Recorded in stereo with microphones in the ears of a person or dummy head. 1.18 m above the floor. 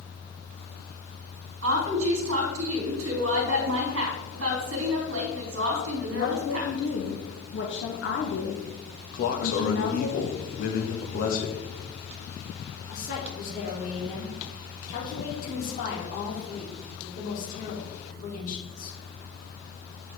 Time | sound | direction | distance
1.6 | a woman speaking | 70° right (ahead or behind) | 3.5 m
6.2 | a woman speaking | 65° left (ahead or behind) | 1.2 m
9.1 | a man speaking | 55° left (ahead or behind) | 1.9 m
12.9 | a woman speaking | 55° left (ahead or behind) | 3.5 m